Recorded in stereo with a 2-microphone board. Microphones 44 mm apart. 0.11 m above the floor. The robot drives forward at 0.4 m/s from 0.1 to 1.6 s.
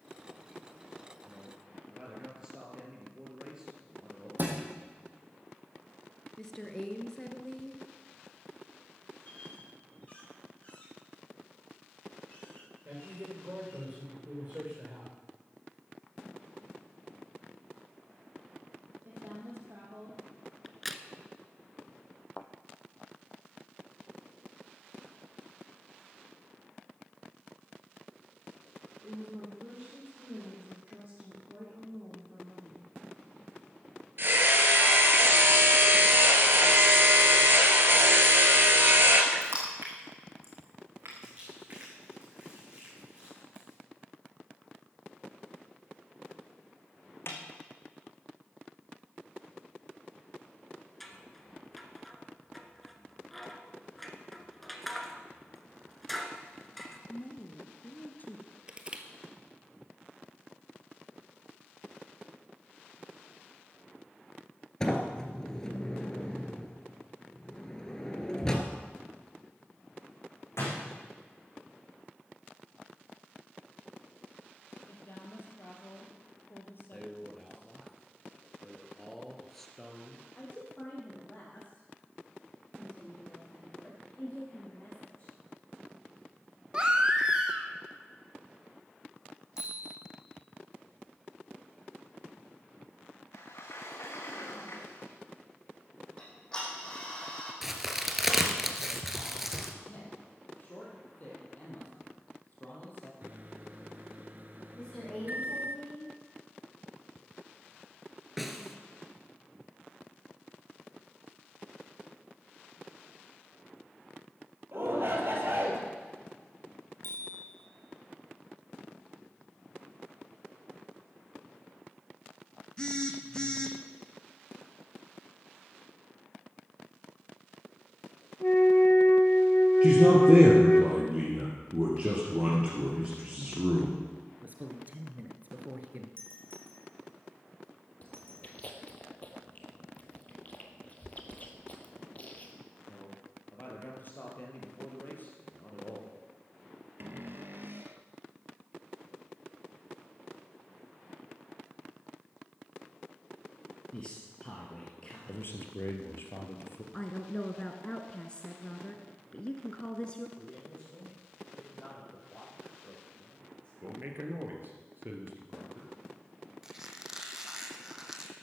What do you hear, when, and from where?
1.2 s a man speaking: 15° right (ahead or behind), 3 m
4.4 s a thud: 50° right (ahead or behind), 2.5 m
6.4 s a woman speaking: 15° left (ahead or behind), 1.5 m
9.2 s a squeak: 35° left (ahead or behind), 9 m
12.8 s a man speaking: 40° right (ahead or behind), 9 m
19.0 s a woman speaking: 55° right (ahead or behind), 4.5 m
20.6 s a crack: centre (ahead or behind), 0.8 m
22.4 s a thud: 30° left (ahead or behind), 0.9 m
29.0 s a woman speaking: 40° right (ahead or behind), 5.5 m
34.2 s hammering: 55° right (ahead or behind), 2 m
39.3 s crushing: 65° right (ahead or behind), 4.5 m
41.2 s crumpling: 25° right (ahead or behind), 8 m
47.3 s a snare drum: 65° left (ahead or behind), 2 m
51.0 s scissors: 5° left (ahead or behind), 1.6 m
57.1 s a woman speaking: 40° left (ahead or behind), 1.9 m
58.7 s crushing: 25° right (ahead or behind), 1.3 m
64.8 s a sliding door: 15° left (ahead or behind), 1.8 m
70.6 s a door slam: 80° left, 5.5 m
74.8 s a woman speaking: 55° left (ahead or behind), 3.5 m
76.9 s a man speaking: 5° left (ahead or behind), 2.0 m
80.3 s a woman speaking: 25° left (ahead or behind), 8 m
86.7 s a baby crying: 20° right (ahead or behind), 1.5 m
89.6 s a bicycle bell: 15° right (ahead or behind), 4.5 m
93.3 s a sliding door: 80° left, 3 m
96.2 s ticking: 20° left (ahead or behind), 6 m
97.6 s a crack: 5° right (ahead or behind), 1.7 m
99.9 s a man speaking: 40° left (ahead or behind), 5 m
103.2 s a microwave: 40° right (ahead or behind), 1.1 m
104.8 s a woman speaking: 25° left (ahead or behind), 7 m
108.4 s a snare drum: centre (ahead or behind), 1.5 m
114.7 s a shout: 60° right (ahead or behind), 3.5 m
117.0 s a bicycle bell: 65° left (ahead or behind), 3 m
122.8 s a phone buzzing: 20° left (ahead or behind), 1.6 m
128.4 s a flute: 35° left (ahead or behind), 1.4 m
129.8 s a man speaking: 25° right (ahead or behind), 3 m
134.4 s a man speaking: 40° right (ahead or behind), 1.7 m
136.2 s a doorbell: 55° right (ahead or behind), 2.5 m
138.0 s chewing: 35° left (ahead or behind), 1.8 m
142.9 s a man speaking: 45° left (ahead or behind), 2.5 m
147.0 s a cupboard door: 55° right (ahead or behind), 1.0 m
153.9 s a man speaking: 25° left (ahead or behind), 2 m
155.3 s a man speaking: 60° left (ahead or behind), 2.5 m
156.9 s a woman speaking: 25° left (ahead or behind), 1.2 m
160.4 s a man speaking: 25° left (ahead or behind), 7.5 m
163.8 s a man speaking: 50° right (ahead or behind), 2.5 m
166.6 s a squeak: 10° right (ahead or behind), 1.7 m